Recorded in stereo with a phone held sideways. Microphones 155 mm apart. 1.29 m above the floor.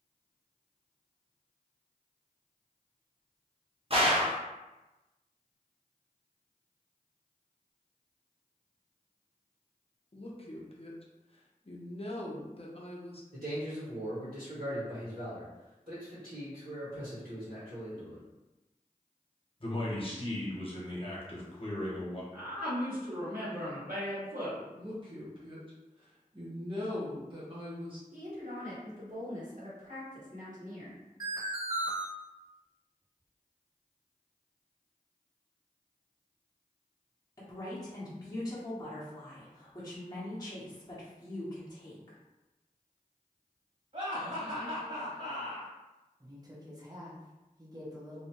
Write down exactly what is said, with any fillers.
Look here, Pitt. You know that I was. The dangers of war were disregarded by his valor, but its fatigues were oppressive to his natural indolence. The mighty steed was in the act of clearing a wa- I'm used to remembering a bad foot. Look here, Pitt. You know that I was. He entered on it with the boldness of a practiced mountaineer. A bright and beautiful butterfly, which many chase but few can take. When he took his half, he gave the little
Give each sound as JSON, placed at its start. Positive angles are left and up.
{"t": 3.9, "sound": "a gunshot", "side_deg": -40, "distance_m": 0.6}
{"t": 10.1, "sound": "a woman speaking", "side_deg": 40, "distance_m": 0.5}
{"t": 13.3, "sound": "a man speaking", "side_deg": -80, "distance_m": 1.3}
{"t": 19.6, "sound": "a man speaking", "side_deg": 40, "distance_m": 0.9}
{"t": 22.3, "sound": "a woman speaking", "side_deg": -85, "distance_m": 1.1}
{"t": 24.7, "sound": "a woman speaking", "side_deg": -35, "distance_m": 0.8}
{"t": 28.1, "sound": "a woman speaking", "side_deg": -60, "distance_m": 1.4}
{"t": 31.2, "sound": "an alarm", "side_deg": -25, "distance_m": 1.0}
{"t": 37.4, "sound": "a woman speaking", "side_deg": 25, "distance_m": 0.8}
{"t": 43.9, "sound": "laughter", "side_deg": -50, "distance_m": 1.7}
{"t": 46.2, "sound": "a woman speaking", "side_deg": -25, "distance_m": 0.6}